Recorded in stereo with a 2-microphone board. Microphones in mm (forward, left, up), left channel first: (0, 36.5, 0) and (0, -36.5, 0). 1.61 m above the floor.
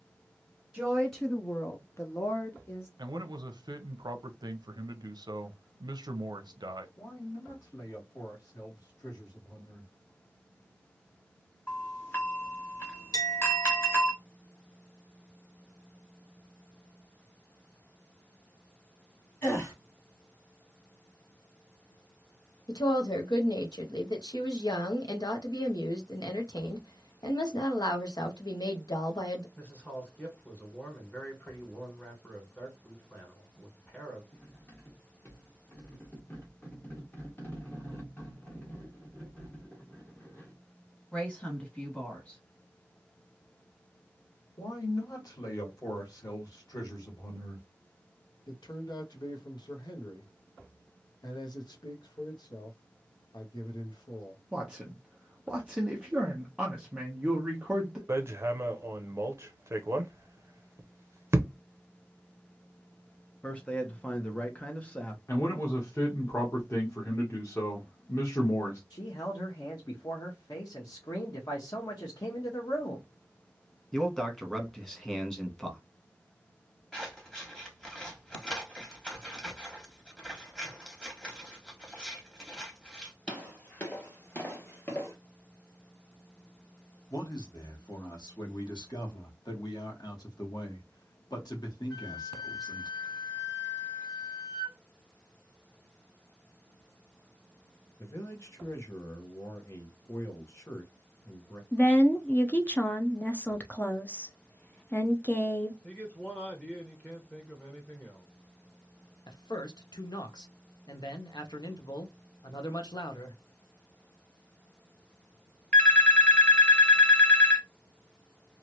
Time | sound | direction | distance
0.7 | a woman speaking | 5° right (ahead or behind) | 0.8 m
3.0 | a man speaking | 65° right (ahead or behind) | 0.6 m
7.0 | a man speaking | 65° left (ahead or behind) | 1.7 m
11.7 | a doorbell | 30° left (ahead or behind) | 1.3 m
13.1 | a clink | 60° left (ahead or behind) | 1.1 m
19.4 | a gasp | 30° left (ahead or behind) | 1.8 m
22.7 | a woman speaking | 65° left (ahead or behind) | 0.9 m
29.6 | a man speaking | 20° left (ahead or behind) | 1.4 m
34.3 | cutlery clinking | 30° left (ahead or behind) | 1.1 m
41.1 | a woman speaking | 15° left (ahead or behind) | 1.8 m
44.6 | a man speaking | 55° left (ahead or behind) | 1.5 m
48.5 | a man speaking | 70° left (ahead or behind) | 0.9 m
54.5 | a man speaking | 10° right (ahead or behind) | 0.7 m
58.1 | hammering | 35° right (ahead or behind) | 0.6 m
63.4 | a man speaking | 20° left (ahead or behind) | 0.9 m
65.3 | a man speaking | 40° left (ahead or behind) | 0.9 m
68.9 | a man speaking | 60° left (ahead or behind) | 1.0 m
73.9 | a man speaking | 10° left (ahead or behind) | 1.2 m
76.9 | scissors | 10° left (ahead or behind) | 1.3 m
83.3 | footsteps | 15° left (ahead or behind) | 1.9 m
87.1 | a man speaking | 65° left (ahead or behind) | 1.3 m
91.9 | a flute | 60° left (ahead or behind) | 2.5 m
98.0 | a man speaking | 40° left (ahead or behind) | 0.9 m
101.7 | a woman speaking | 20° left (ahead or behind) | 0.5 m
105.8 | a man speaking | 25° left (ahead or behind) | 0.9 m
109.3 | a man speaking | 70° left (ahead or behind) | 0.7 m
115.7 | a phone ringing | 20° left (ahead or behind) | 0.7 m